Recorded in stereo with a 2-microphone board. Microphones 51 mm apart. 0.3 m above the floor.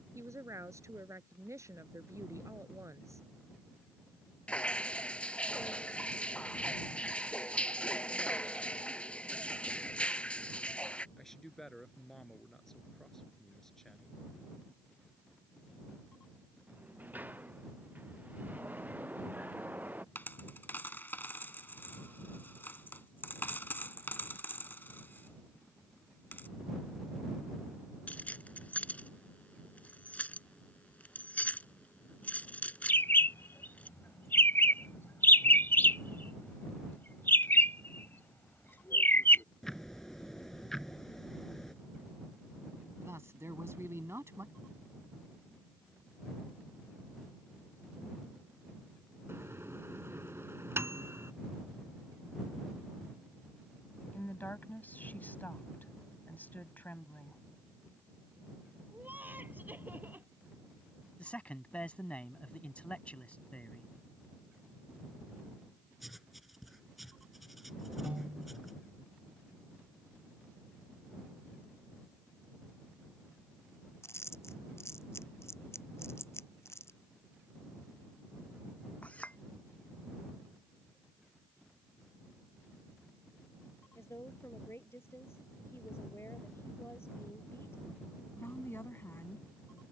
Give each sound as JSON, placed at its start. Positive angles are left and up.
{"t": 0.1, "sound": "a woman speaking", "side_deg": -75}
{"t": 4.5, "sound": "dripping", "side_deg": 25}
{"t": 11.2, "sound": "a man speaking", "side_deg": 10}
{"t": 16.7, "sound": "a sliding door", "side_deg": -35}
{"t": 20.1, "sound": "a dropped coin", "side_deg": 40}
{"t": 28.1, "sound": "keys jangling", "side_deg": 30}
{"t": 32.9, "sound": "a bird", "side_deg": 45}
{"t": 39.6, "sound": "ticking", "side_deg": 10}
{"t": 43.0, "sound": "a man speaking", "side_deg": -60}
{"t": 49.3, "sound": "a microwave", "side_deg": -55}
{"t": 54.1, "sound": "a woman speaking", "side_deg": 40}
{"t": 58.9, "sound": "laughter", "side_deg": -40}
{"t": 61.2, "sound": "a man speaking", "side_deg": 25}
{"t": 66.0, "sound": "writing", "side_deg": 0}
{"t": 68.0, "sound": "a piano", "side_deg": -35}
{"t": 74.0, "sound": "chewing", "side_deg": 60}
{"t": 79.0, "sound": "a clink", "side_deg": 25}
{"t": 84.0, "sound": "a woman speaking", "side_deg": 55}
{"t": 88.4, "sound": "a woman speaking", "side_deg": 50}